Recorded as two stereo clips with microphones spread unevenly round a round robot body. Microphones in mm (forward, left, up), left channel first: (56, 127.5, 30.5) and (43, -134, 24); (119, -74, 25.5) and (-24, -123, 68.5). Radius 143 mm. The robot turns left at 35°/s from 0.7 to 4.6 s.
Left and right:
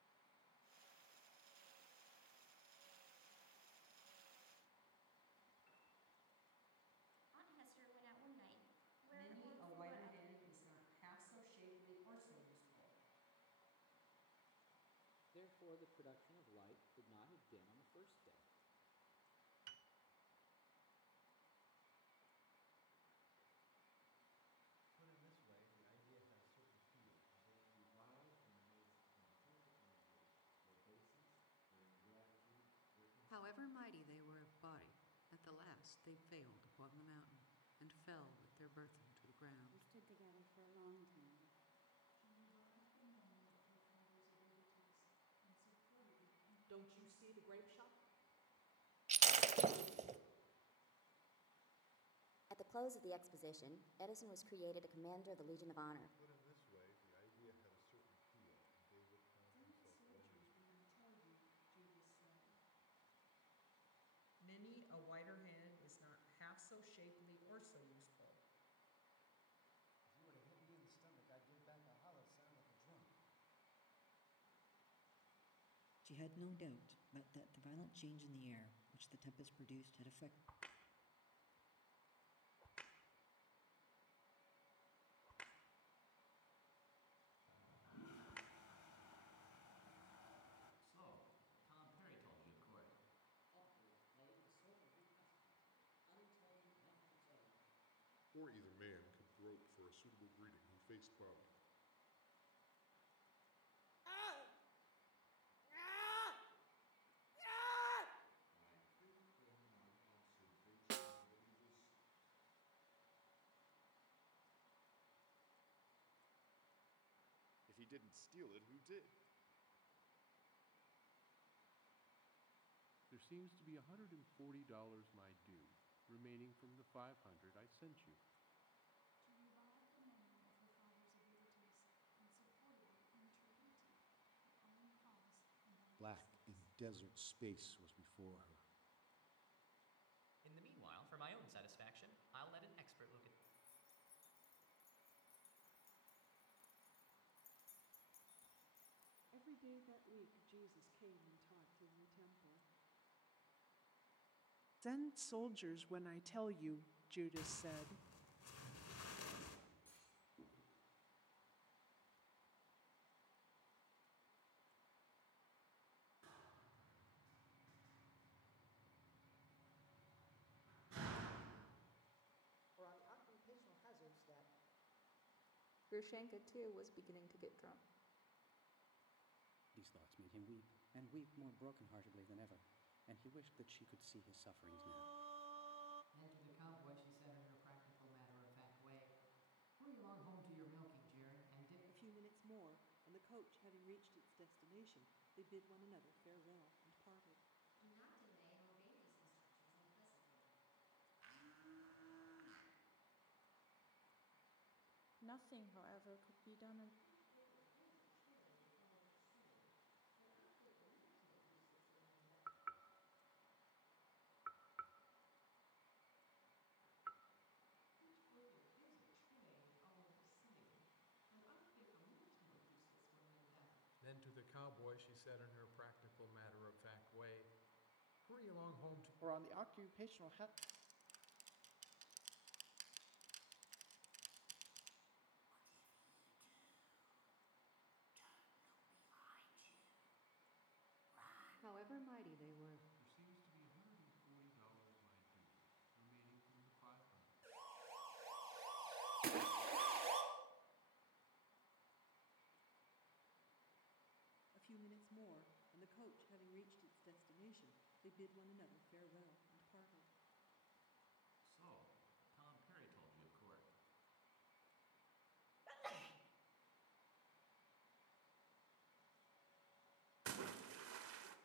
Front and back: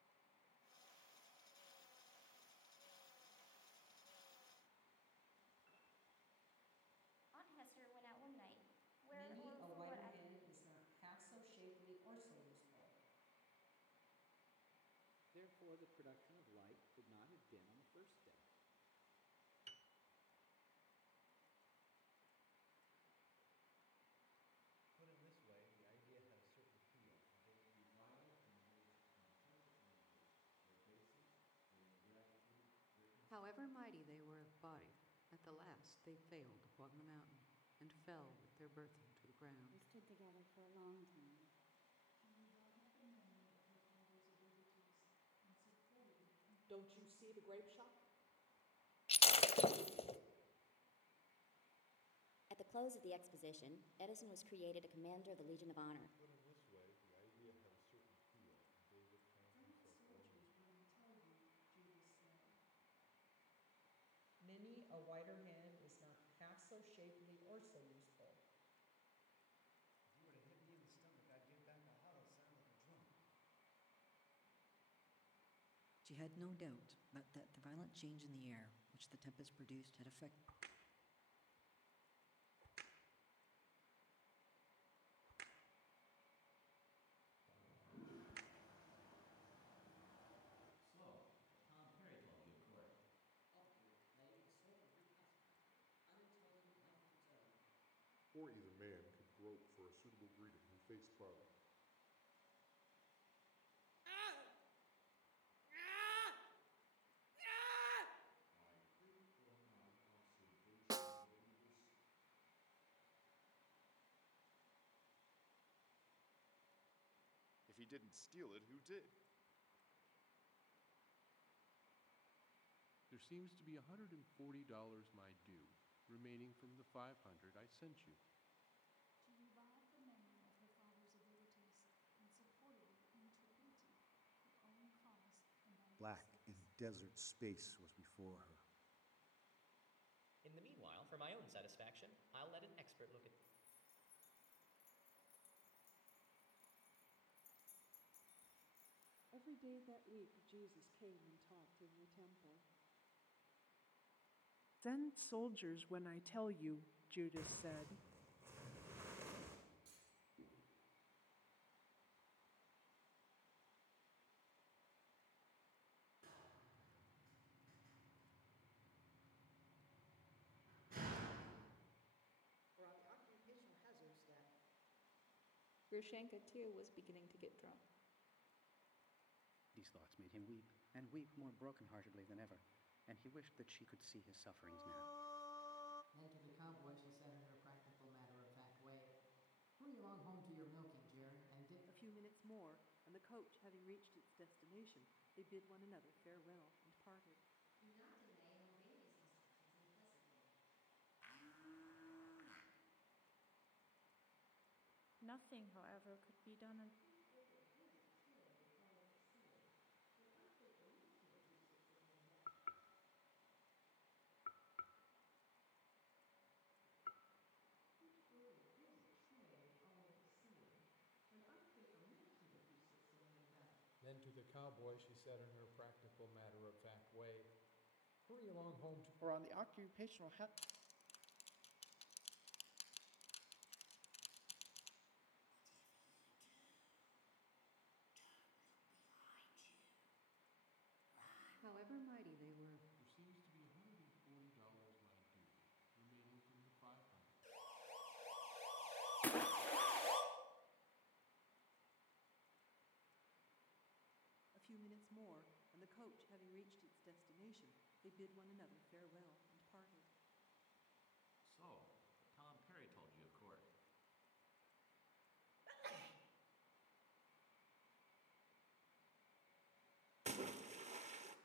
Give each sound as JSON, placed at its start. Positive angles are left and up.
{"t": 5.7, "sound": "a piano", "azimuth_deg": 150, "distance_m": 6.5}
{"t": 7.3, "sound": "a woman speaking", "azimuth_deg": -55, "distance_m": 5.0}
{"t": 9.1, "sound": "a woman speaking", "azimuth_deg": -110, "distance_m": 5.0}
{"t": 15.3, "sound": "a man speaking", "azimuth_deg": 150, "distance_m": 1.0}
{"t": 19.7, "sound": "a piano", "azimuth_deg": -110, "distance_m": 1.0}
{"t": 25.0, "sound": "a man speaking", "azimuth_deg": -140, "distance_m": 3.5}
{"t": 27.6, "sound": "a man speaking", "azimuth_deg": 15, "distance_m": 7.5}
{"t": 33.3, "sound": "a woman speaking", "azimuth_deg": 100, "distance_m": 1.4}
{"t": 39.7, "sound": "a woman speaking", "azimuth_deg": -115, "distance_m": 1.4}
{"t": 42.2, "sound": "a woman speaking", "azimuth_deg": 60, "distance_m": 8.5}
{"t": 46.7, "sound": "a woman speaking", "azimuth_deg": -105, "distance_m": 2.5}
{"t": 49.1, "sound": "breaking glass", "azimuth_deg": -30, "distance_m": 1.4}
{"t": 52.5, "sound": "a woman speaking", "azimuth_deg": 10, "distance_m": 1.3}
{"t": 56.2, "sound": "a man speaking", "azimuth_deg": 45, "distance_m": 2.5}
{"t": 59.5, "sound": "a woman speaking", "azimuth_deg": 35, "distance_m": 5.5}
{"t": 64.4, "sound": "a woman speaking", "azimuth_deg": 135, "distance_m": 2.5}
{"t": 70.1, "sound": "a man speaking", "azimuth_deg": 15, "distance_m": 4.0}
{"t": 76.0, "sound": "a man speaking", "azimuth_deg": 70, "distance_m": 0.8}
{"t": 80.5, "sound": "a crack", "azimuth_deg": 175, "distance_m": 1.5}
{"t": 87.5, "sound": "a toilet flushing", "azimuth_deg": 80, "distance_m": 2.5}
{"t": 90.8, "sound": "a man speaking", "azimuth_deg": 70, "distance_m": 7.0}
{"t": 93.5, "sound": "a man speaking", "azimuth_deg": 30, "distance_m": 8.5}
{"t": 98.3, "sound": "a man speaking", "azimuth_deg": 115, "distance_m": 1.6}
{"t": 104.1, "sound": "a scream", "azimuth_deg": 165, "distance_m": 1.8}
{"t": 108.5, "sound": "a man speaking", "azimuth_deg": 45, "distance_m": 9.0}
{"t": 110.9, "sound": "a snare drum", "azimuth_deg": -80, "distance_m": 0.5}
{"t": 117.7, "sound": "a man speaking", "azimuth_deg": -55, "distance_m": 0.9}
{"t": 123.1, "sound": "a man speaking", "azimuth_deg": -20, "distance_m": 0.7}
{"t": 129.2, "sound": "a woman speaking", "azimuth_deg": -95, "distance_m": 4.5}
{"t": 136.0, "sound": "a man speaking", "azimuth_deg": -75, "distance_m": 0.7}
{"t": 140.4, "sound": "a man speaking", "azimuth_deg": -115, "distance_m": 2.5}
{"t": 143.4, "sound": "keys jangling", "azimuth_deg": 50, "distance_m": 5.5}
{"t": 149.3, "sound": "a woman speaking", "azimuth_deg": -100, "distance_m": 1.4}
{"t": 154.8, "sound": "a woman speaking", "azimuth_deg": -5, "distance_m": 0.7}
{"t": 157.4, "sound": "tearing paper", "azimuth_deg": 115, "distance_m": 3.0}
{"t": 159.8, "sound": "a clunk", "azimuth_deg": 170, "distance_m": 8.0}
{"t": 166.2, "sound": "a door slam", "azimuth_deg": -140, "distance_m": 6.5}
{"t": 172.8, "sound": "a man speaking", "azimuth_deg": 165, "distance_m": 2.5}
{"t": 175.9, "sound": "a woman speaking", "azimuth_deg": 10, "distance_m": 1.2}
{"t": 179.7, "sound": "a man speaking", "azimuth_deg": -55, "distance_m": 1.0}
{"t": 184.6, "sound": "singing", "azimuth_deg": -30, "distance_m": 0.8}
{"t": 186.1, "sound": "a man speaking", "azimuth_deg": -95, "distance_m": 5.0}
{"t": 191.9, "sound": "a woman speaking", "azimuth_deg": -40, "distance_m": 1.2}
{"t": 197.8, "sound": "a woman speaking", "azimuth_deg": 65, "distance_m": 9.5}
{"t": 201.2, "sound": "a blender", "azimuth_deg": -55, "distance_m": 5.5}
{"t": 205.2, "sound": "a woman speaking", "azimuth_deg": 25, "distance_m": 1.3}
{"t": 207.0, "sound": "a woman speaking", "azimuth_deg": 80, "distance_m": 9.0}
{"t": 212.5, "sound": "knocking", "azimuth_deg": -10, "distance_m": 1.0}
{"t": 218.0, "sound": "a woman speaking", "azimuth_deg": 110, "distance_m": 6.0}
{"t": 224.0, "sound": "a man speaking", "azimuth_deg": 65, "distance_m": 1.9}
{"t": 229.2, "sound": "a man speaking", "azimuth_deg": -140, "distance_m": 0.9}
{"t": 230.6, "sound": "crushing", "azimuth_deg": -30, "distance_m": 2.0}
{"t": 235.5, "sound": "whispering", "azimuth_deg": -10, "distance_m": 5.5}
{"t": 241.6, "sound": "a woman speaking", "azimuth_deg": 180, "distance_m": 1.4}
{"t": 243.0, "sound": "a man speaking", "azimuth_deg": -110, "distance_m": 4.5}
{"t": 247.4, "sound": "a siren", "azimuth_deg": -10, "distance_m": 7.0}
{"t": 249.2, "sound": "a splash", "azimuth_deg": -45, "distance_m": 1.2}
{"t": 254.5, "sound": "a woman speaking", "azimuth_deg": 80, "distance_m": 1.1}
{"t": 261.4, "sound": "a man speaking", "azimuth_deg": -65, "distance_m": 5.0}
{"t": 265.7, "sound": "a sneeze", "azimuth_deg": 175, "distance_m": 2.5}
{"t": 270.2, "sound": "a splash", "azimuth_deg": -115, "distance_m": 2.5}